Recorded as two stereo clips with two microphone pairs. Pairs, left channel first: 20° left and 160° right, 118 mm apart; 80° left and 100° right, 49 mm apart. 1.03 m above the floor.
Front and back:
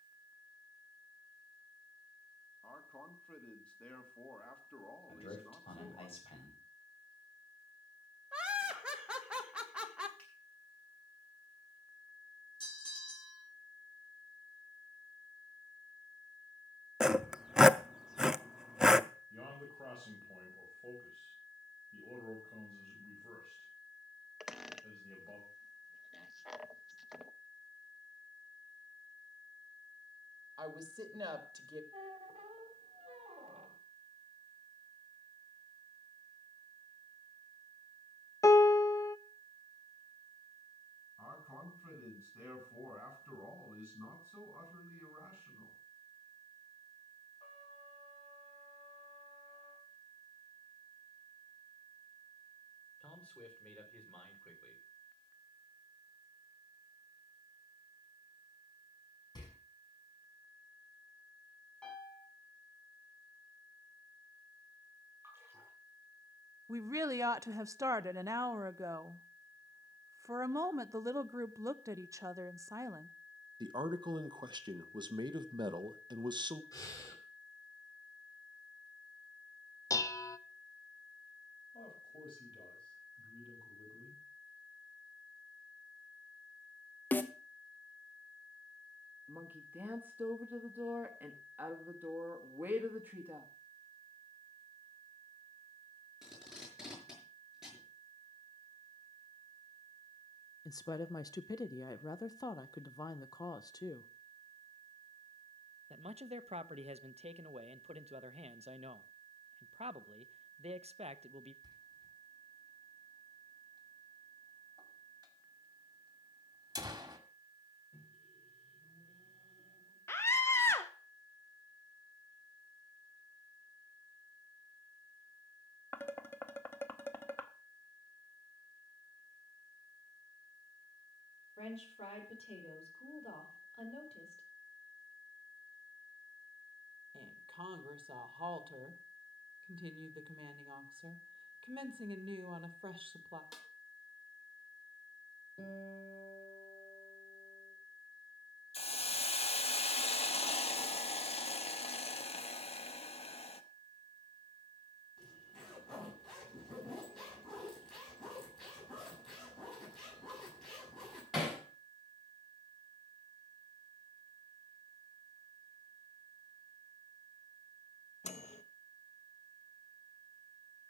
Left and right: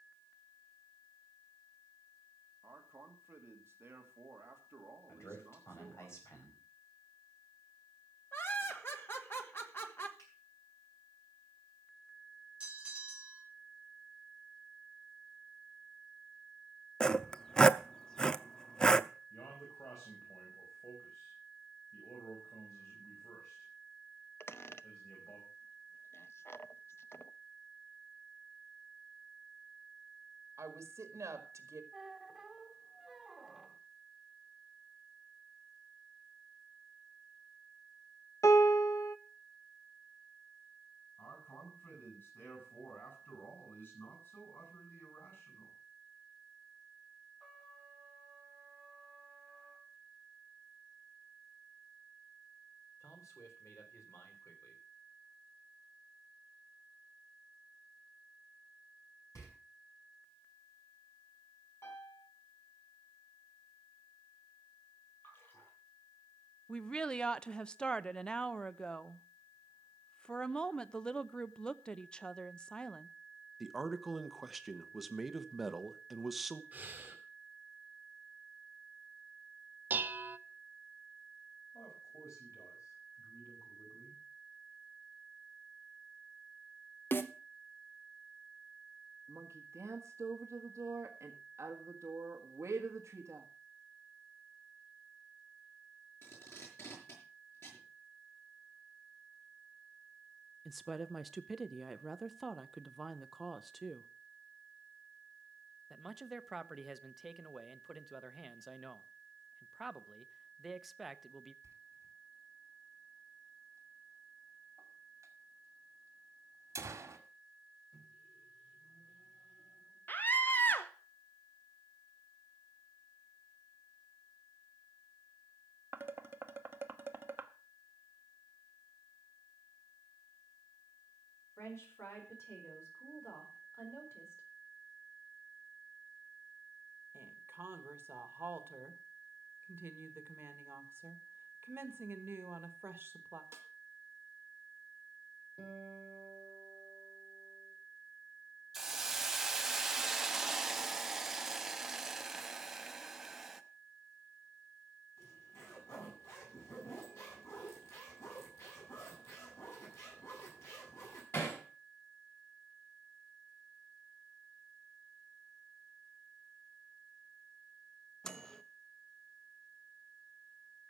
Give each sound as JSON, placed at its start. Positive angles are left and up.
{"t": 2.6, "sound": "a man speaking", "azimuth_deg": -60, "distance_m": 2.5}
{"t": 5.1, "sound": "a man speaking", "azimuth_deg": 55, "distance_m": 4.5}
{"t": 8.3, "sound": "laughter", "azimuth_deg": 120, "distance_m": 2.5}
{"t": 10.2, "sound": "a finger snap", "azimuth_deg": 95, "distance_m": 9.5}
{"t": 12.6, "sound": "a bell", "azimuth_deg": -30, "distance_m": 2.5}
{"t": 17.0, "sound": "sawing", "azimuth_deg": 120, "distance_m": 0.5}
{"t": 19.3, "sound": "a man speaking", "azimuth_deg": 100, "distance_m": 5.0}
{"t": 24.4, "sound": "a squeak", "azimuth_deg": 110, "distance_m": 0.5}
{"t": 30.6, "sound": "a woman speaking", "azimuth_deg": -105, "distance_m": 1.8}
{"t": 31.9, "sound": "a squeak", "azimuth_deg": 170, "distance_m": 1.5}
{"t": 38.4, "sound": "a piano", "azimuth_deg": 80, "distance_m": 0.6}
{"t": 41.2, "sound": "a man speaking", "azimuth_deg": 120, "distance_m": 9.0}
{"t": 47.4, "sound": "a trumpet", "azimuth_deg": -5, "distance_m": 3.5}
{"t": 53.0, "sound": "a man speaking", "azimuth_deg": 100, "distance_m": 3.5}
{"t": 59.4, "sound": "a door slam", "azimuth_deg": 75, "distance_m": 6.0}
{"t": 61.8, "sound": "a piano", "azimuth_deg": 100, "distance_m": 5.5}
{"t": 65.2, "sound": "a splash", "azimuth_deg": 130, "distance_m": 8.0}
{"t": 66.7, "sound": "a woman speaking", "azimuth_deg": 145, "distance_m": 0.6}
{"t": 73.6, "sound": "a man speaking", "azimuth_deg": 175, "distance_m": 1.1}
{"t": 76.7, "sound": "breathing", "azimuth_deg": -40, "distance_m": 2.5}
{"t": 79.9, "sound": "dishes clattering", "azimuth_deg": -45, "distance_m": 0.7}
{"t": 81.7, "sound": "a man speaking", "azimuth_deg": 65, "distance_m": 6.0}
{"t": 87.1, "sound": "a snare drum", "azimuth_deg": 90, "distance_m": 1.0}
{"t": 89.3, "sound": "a woman speaking", "azimuth_deg": -85, "distance_m": 1.6}
{"t": 96.2, "sound": "tape being pulled", "azimuth_deg": 115, "distance_m": 6.0}
{"t": 100.7, "sound": "a woman speaking", "azimuth_deg": -5, "distance_m": 0.6}
{"t": 105.9, "sound": "a man speaking", "azimuth_deg": 175, "distance_m": 0.7}
{"t": 111.6, "sound": "a door slam", "azimuth_deg": -100, "distance_m": 2.0}
{"t": 117.9, "sound": "a microwave", "azimuth_deg": -5, "distance_m": 5.5}
{"t": 120.1, "sound": "a scream", "azimuth_deg": 75, "distance_m": 0.7}
{"t": 125.9, "sound": "dishes clattering", "azimuth_deg": -50, "distance_m": 0.9}
{"t": 131.6, "sound": "a woman speaking", "azimuth_deg": 50, "distance_m": 4.5}
{"t": 137.1, "sound": "a woman speaking", "azimuth_deg": -125, "distance_m": 1.5}
{"t": 143.5, "sound": "a snare drum", "azimuth_deg": -75, "distance_m": 1.8}
{"t": 145.6, "sound": "a guitar", "azimuth_deg": -20, "distance_m": 5.0}
{"t": 148.7, "sound": "a hiss", "azimuth_deg": -15, "distance_m": 1.0}
{"t": 155.2, "sound": "a zipper", "azimuth_deg": 105, "distance_m": 7.5}
{"t": 161.3, "sound": "hammering", "azimuth_deg": 110, "distance_m": 8.0}
{"t": 168.2, "sound": "a microwave", "azimuth_deg": 5, "distance_m": 0.8}